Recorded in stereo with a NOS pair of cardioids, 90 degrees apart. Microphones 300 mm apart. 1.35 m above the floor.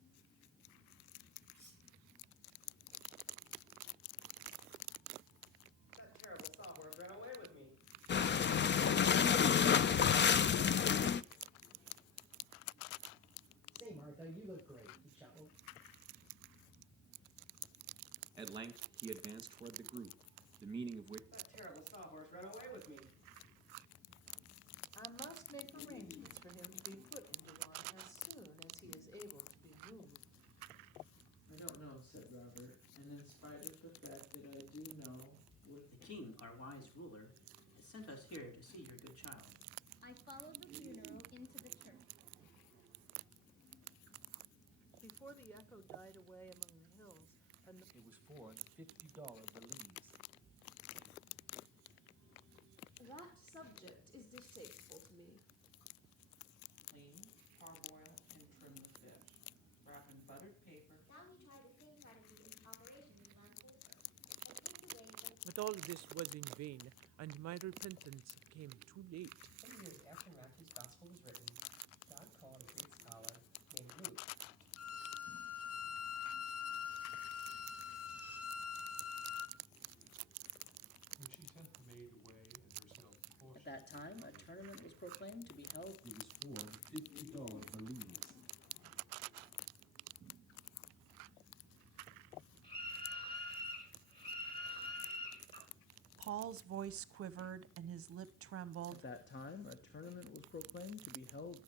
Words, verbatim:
You look great, he chuckled. At length, he advanced toward the group, the meaning of which... That terrible sawhorse ran away with me. I must make arrangements for him to be put into one as soon as he is able to be moved. I don't know, said Robert, and in spite of the fact that I do know... With the king, our wise ruler, has sent us here to see your good child. I followed the funeral into the church. Before the echo died away among the hills, and the it was for the fifty dollar valise. That subject is distasteful to me. Clean, parboil, and trim the fish. Wrap in buttered paper. Now we try the same strategy in Operation Van Holzer. But all of this was in vain, and my repentance came too late. Ten years after Matthew's Gospel was written, God called a great scholar named Luke. At that time, a tournament was proclaimed to be held. It was for the fifty dollar valise. Paul's voice quivered and his lip trembled. At that time, a tournament was proclaimed to be held.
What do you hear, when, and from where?
1.6 s cutlery clinking: 25° left, 7 m
6.0 s a man speaking: 45° left, 8 m
8.1 s breathing: 40° left, 0.5 m
13.7 s a man speaking: 5° right, 6.5 m
18.4 s a man speaking: 15° right, 1.9 m
21.3 s a man speaking: 25° left, 10 m
24.9 s a woman speaking: 10° left, 3.5 m
31.5 s a woman speaking: 55° left, 3.5 m
35.9 s a man speaking: 55° left, 4 m
40.0 s a woman speaking: 35° left, 2.5 m
45.0 s a woman speaking: 5° left, 1.8 m
47.9 s a man speaking: 5° right, 1.7 m
53.0 s a woman speaking: 15° left, 2.5 m
56.9 s a woman speaking: 25° left, 9 m
61.1 s a woman speaking: 65° left, 6 m
65.5 s a woman speaking: 65° right, 0.5 m
69.6 s a man speaking: 10° left, 8.5 m
74.8 s a violin: 55° left, 1.5 m
81.2 s a man speaking: 5° left, 5.5 m
83.5 s a man speaking: 35° left, 2.5 m
86.0 s a man speaking: straight ahead, 9.5 m
92.6 s a scream: 15° left, 7 m
96.2 s a woman speaking: 50° right, 0.8 m
98.9 s a man speaking: 40° left, 1.2 m